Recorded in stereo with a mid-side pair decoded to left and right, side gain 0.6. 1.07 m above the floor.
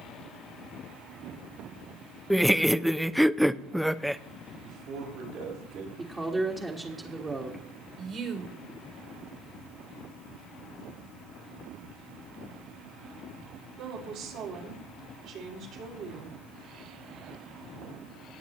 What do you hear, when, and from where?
2.3 s laughter: straight ahead, 0.5 m
4.6 s a man speaking: 70° right, 5.5 m
6.0 s a woman speaking: 20° right, 1.5 m
8.0 s a woman speaking: 50° right, 3 m
13.8 s a woman speaking: 65° right, 4.5 m